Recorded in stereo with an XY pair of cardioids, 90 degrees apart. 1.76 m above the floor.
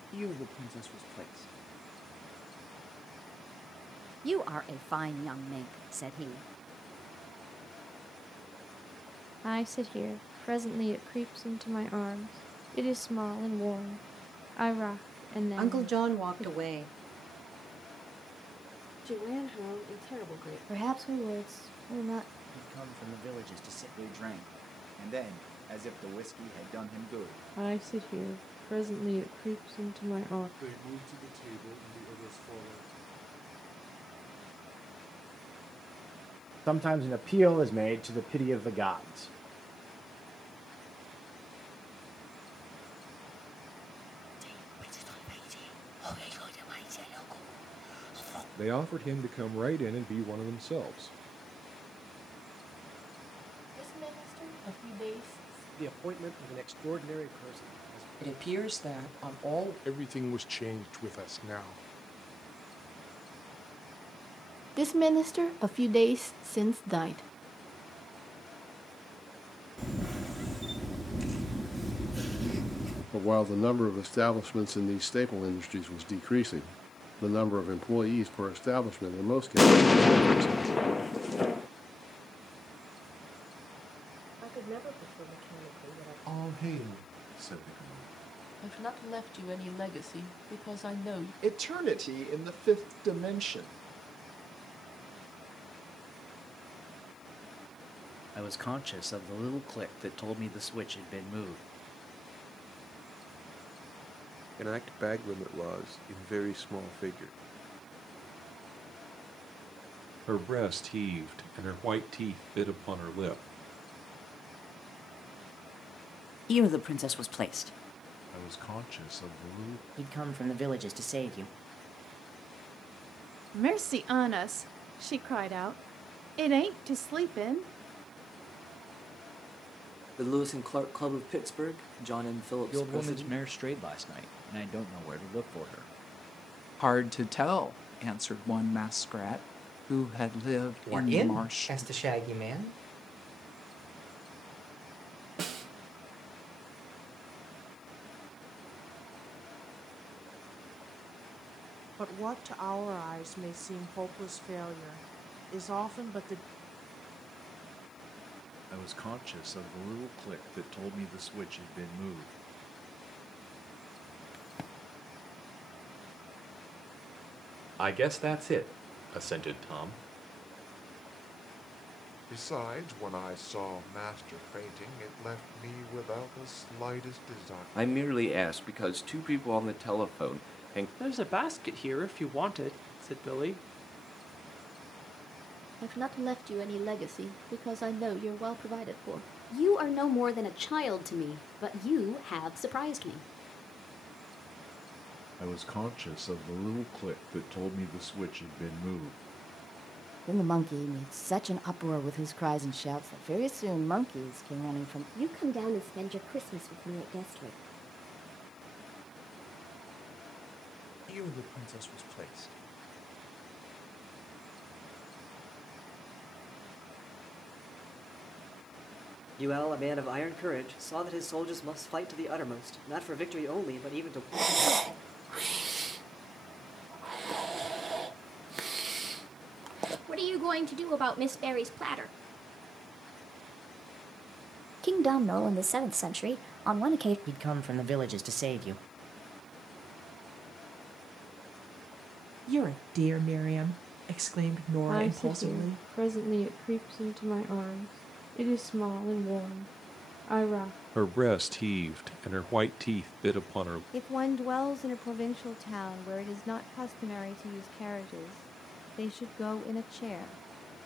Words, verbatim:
You are the princess whose place. You are a fine young mink, said he. I sit here. Presently it creeps into my arms. It is small and warm. I rock, and then... Uncle John walked away. Joanne hurled a terrible great. Perhaps we woods will not... He'd come from the villages to sit there drink, and then, as if the whiskey had done him good. I sit here. Presently it creeps into my arms. They move to the table, and the others follow. Sometimes an appeal is made to the pity of the gods. They offered him to come right in and be one of themselves. This minister, a few days. The appointment of an extraordinary person. It appears that on all... Everything was changed with us now. This minister, a few days since, died. But while the number of establishments in these staple industries was decreasing, the number of employees per establishment in most cases was increasing. I could never prefer mechanically that I... All hail, said the girl. I've not left you any legacy, because I know... Eternity in the fifth dimension. I was conscious of the little click that told me the switch had been moved. Enact bag limit laws in very small figure. Her breast heaved, and her white teeth bit upon her lip. Here the princess was placed. I was conscious of the little... He'd come from the villages to save you. Mercy on us, she cried out. It ain't to sleep in. The Lewis and Clark Club of Pittsburgh, John M. Phillips. The old woman's mare strayed last night, and I don't know where to look for her. Hard to tell, answered one muskrat who had lived in the marsh. Asked the Shaggy Man. But what to our eyes may seem hopeless failure is often but the... I was conscious of the little click that told me the switch had been moved. I guess that's it, assented Tom. Besides, when I saw Master fainting, it left me without the slightest desire. I merely asked because two people on the telephone... And there's a basket here if you want it, said Billy. I've not left you any legacy, because I know you're well provided for. You are no more than a child to me, but you have surprised me. I was conscious of the little click that told me the switch had been moved. Then the monkey made such an uproar with his cries and shouts that very soon monkeys came running from... You come down and spend your Christmas with me at Guestwick. Here the princess was placed. Euel, a man of iron courage, saw that his soldiers must fight to the uttermost, not for victory only, but even to... What are you going to do about Miss Barry's platter? King Domhnall in the seventh century, on one occasion... He'd come from the villages to save you. You're a dear, Miriam, exclaimed Nora I impulsively. Presently it creeps into my arms. It is small and warm. I rock. Her breast heaved, and her white teeth bit upon her. If one dwells in a provincial town where it is not customary to use carriages, they should go in a chair.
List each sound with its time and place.
0.1 s a man speaking: 30° left, 0.8 m
4.2 s a woman speaking: 35° right, 0.5 m
9.4 s a woman speaking: 5° right, 0.6 m
15.6 s a woman speaking: 65° right, 1.4 m
19.1 s a woman speaking: 20° left, 1.1 m
20.7 s a woman speaking: 30° right, 1.4 m
22.5 s a man speaking: 50° right, 1.3 m
24.0 s a man speaking: 45° right, 1.2 m
27.6 s a woman speaking: 15° right, 0.7 m
30.6 s a man speaking: 45° right, 1.5 m
36.7 s a man speaking: 20° right, 0.8 m
44.4 s whispering: straight ahead, 0.6 m
48.6 s a man speaking: 45° right, 0.5 m
53.8 s a woman speaking: straight ahead, 1.9 m
55.8 s a man speaking: 45° right, 0.9 m
58.2 s a woman speaking: 20° right, 1.7 m
59.9 s a man speaking: 20° left, 0.5 m
64.8 s a woman speaking: 10° right, 0.9 m
69.8 s a camera shutter: 10° right, 1.4 m
73.1 s a man speaking: 20° left, 0.8 m
79.6 s an explosion: 25° left, 0.6 m
84.4 s a woman speaking: 60° right, 1.8 m
86.3 s a man speaking: 65° right, 2.0 m
88.6 s a woman speaking: 30° left, 1.3 m
91.4 s a woman speaking: 70° right, 1.3 m
98.3 s a man speaking: 10° left, 1.0 m
104.6 s a man speaking: 20° right, 0.7 m
110.3 s a man speaking: 65° right, 1.1 m
116.5 s a man speaking: 60° left, 0.8 m
118.3 s a man speaking: 65° left, 1.2 m
120.0 s a man speaking: 35° right, 1.2 m
123.5 s a woman speaking: 70° right, 0.6 m
130.2 s a man speaking: 5° right, 1.4 m
132.7 s a man speaking: 10° right, 0.8 m
136.8 s a woman speaking: 35° left, 0.7 m
140.9 s a man speaking: 65° right, 1.8 m
145.4 s a snare drum: 60° right, 1.1 m
152.0 s a woman speaking: 40° right, 1.0 m
158.7 s a man speaking: 40° right, 1.1 m
164.3 s a crack: 30° left, 1.2 m
167.8 s a man speaking: 50° right, 1.6 m
172.3 s a man speaking: 25° left, 1.1 m
177.8 s a man speaking: straight ahead, 1.0 m
181.0 s a woman speaking: 5° left, 1.2 m
185.8 s a woman speaking: 40° right, 0.7 m
189.5 s a woman speaking: 60° left, 0.9 m
195.4 s a man speaking: 5° right, 0.9 m
200.3 s a woman speaking: 15° right, 0.8 m
205.2 s a woman speaking: 30° right, 0.7 m
211.1 s a man speaking: 50° left, 1.0 m
219.4 s a man speaking: straight ahead, 1.5 m
224.3 s breathing: 40° right, 0.9 m
230.1 s a woman speaking: 60° right, 0.8 m
234.8 s a woman speaking: 40° right, 0.9 m
237.3 s a man speaking: 60° right, 1.1 m
242.5 s a woman speaking: 65° right, 0.8 m
244.9 s a woman speaking: 15° right, 1.2 m
250.9 s a man speaking: 10° right, 0.6 m
253.9 s a woman speaking: 35° left, 0.7 m